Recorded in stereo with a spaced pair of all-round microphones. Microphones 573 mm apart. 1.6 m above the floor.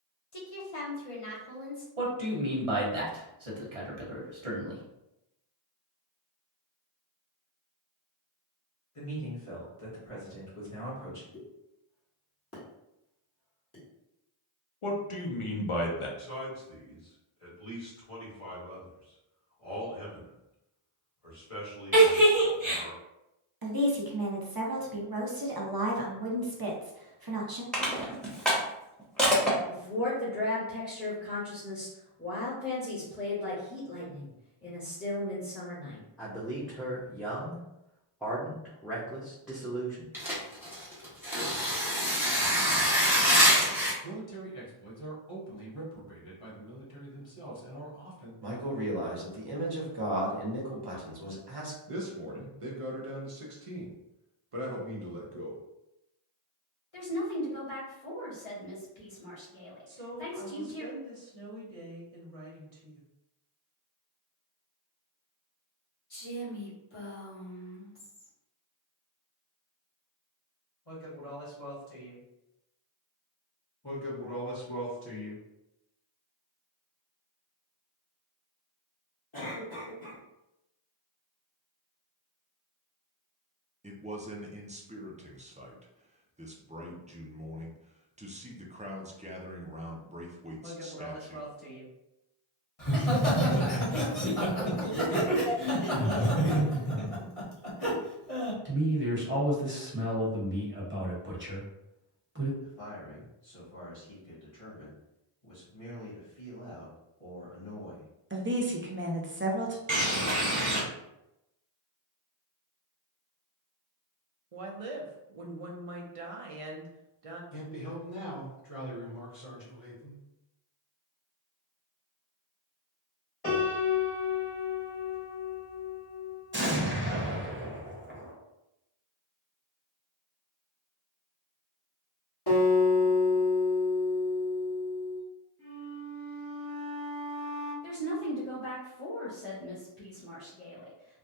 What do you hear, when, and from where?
0.3 s a woman speaking: 70° left (ahead or behind), 1.0 m
2.0 s a man speaking: 90° right, 1.1 m
8.9 s a man speaking: 70° left (ahead or behind), 1.4 m
11.3 s a pop: 25° left (ahead or behind), 1.3 m
14.8 s a man speaking: 65° left (ahead or behind), 0.7 m
16.2 s a man speaking: 80° left, 1.6 m
21.9 s a giggle: 35° right (ahead or behind), 1.1 m
23.6 s a woman speaking: 40° right (ahead or behind), 0.8 m
27.7 s crushing: centre (ahead or behind), 0.8 m
29.7 s a woman speaking: 15° left (ahead or behind), 0.9 m
36.2 s a man speaking: centre (ahead or behind), 0.7 m
40.1 s tearing paper: 5° right (ahead or behind), 0.9 m
44.0 s a man speaking: 75° left (ahead or behind), 1.3 m
48.4 s a man speaking: 45° right (ahead or behind), 1.0 m
51.9 s a man speaking: 70° right (ahead or behind), 0.7 m
56.9 s a woman speaking: 80° left, 1.4 m
59.9 s a woman speaking: 85° right, 1.0 m
66.1 s a woman speaking: 70° left (ahead or behind), 1.5 m
70.8 s a man speaking: 85° left, 1.7 m
73.8 s a man speaking: 40° left (ahead or behind), 1.6 m
79.3 s a cough: 45° left (ahead or behind), 1.4 m
83.8 s a man speaking: 15° right (ahead or behind), 0.5 m
90.6 s a man speaking: 70° left (ahead or behind), 1.9 m
92.8 s laughter: 85° left, 1.5 m
98.7 s a man speaking: 20° right (ahead or behind), 1.1 m
102.6 s a man speaking: 75° left (ahead or behind), 1.6 m
108.3 s a woman speaking: 20° right (ahead or behind), 0.5 m
109.9 s a bird: 35° right (ahead or behind), 0.8 m
114.5 s a woman speaking: 75° right (ahead or behind), 0.7 m
117.5 s a man speaking: 80° left, 1.7 m
123.4 s a piano: 70° left (ahead or behind), 1.8 m
126.5 s an explosion: 20° right (ahead or behind), 0.6 m
132.5 s a guitar: 45° left (ahead or behind), 1.6 m
135.6 s a flute: 20° left (ahead or behind), 1.1 m
137.8 s a woman speaking: 65° left (ahead or behind), 0.9 m